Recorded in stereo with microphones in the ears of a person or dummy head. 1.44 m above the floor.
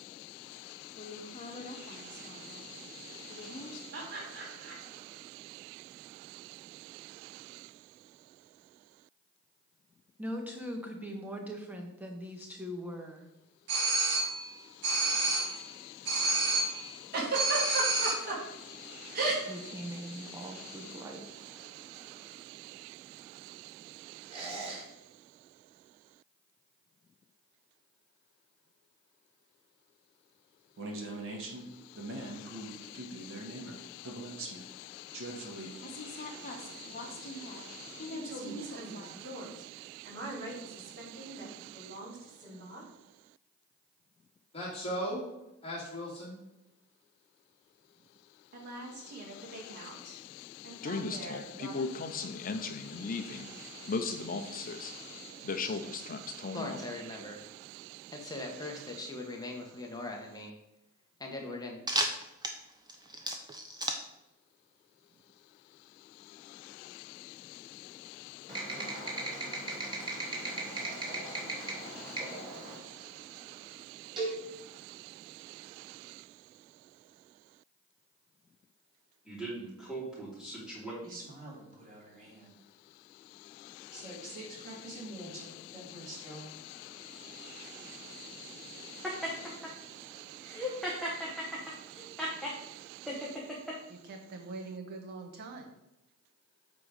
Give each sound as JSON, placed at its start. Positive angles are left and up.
{"t": 1.0, "sound": "a woman speaking", "side_deg": 30, "distance_m": 0.7}
{"t": 3.9, "sound": "laughter", "side_deg": -65, "distance_m": 2.5}
{"t": 10.2, "sound": "a woman speaking", "side_deg": -10, "distance_m": 1.0}
{"t": 13.7, "sound": "a doorbell", "side_deg": -70, "distance_m": 2.0}
{"t": 17.1, "sound": "a giggle", "side_deg": -60, "distance_m": 1.8}
{"t": 19.5, "sound": "a woman speaking", "side_deg": -15, "distance_m": 0.9}
{"t": 24.3, "sound": "a squeak", "side_deg": -40, "distance_m": 4.0}
{"t": 30.8, "sound": "a man speaking", "side_deg": -75, "distance_m": 1.7}
{"t": 35.8, "sound": "a woman speaking", "side_deg": 45, "distance_m": 1.3}
{"t": 38.1, "sound": "a woman speaking", "side_deg": -70, "distance_m": 4.0}
{"t": 44.5, "sound": "a man speaking", "side_deg": 30, "distance_m": 2.5}
{"t": 48.5, "sound": "a woman speaking", "side_deg": -55, "distance_m": 1.9}
{"t": 50.8, "sound": "a man speaking", "side_deg": 45, "distance_m": 0.6}
{"t": 56.5, "sound": "a man speaking", "side_deg": 20, "distance_m": 1.1}
{"t": 61.9, "sound": "a camera shutter", "side_deg": -20, "distance_m": 0.6}
{"t": 68.5, "sound": "typing on a keyboard", "side_deg": -30, "distance_m": 2.5}
{"t": 74.2, "sound": "a cowbell", "side_deg": -30, "distance_m": 3.5}
{"t": 79.2, "sound": "a man speaking", "side_deg": -5, "distance_m": 3.0}
{"t": 81.0, "sound": "a man speaking", "side_deg": -50, "distance_m": 4.5}
{"t": 83.9, "sound": "a woman speaking", "side_deg": -45, "distance_m": 2.0}
{"t": 89.0, "sound": "laughter", "side_deg": 0, "distance_m": 1.1}
{"t": 93.9, "sound": "a woman speaking", "side_deg": -60, "distance_m": 0.9}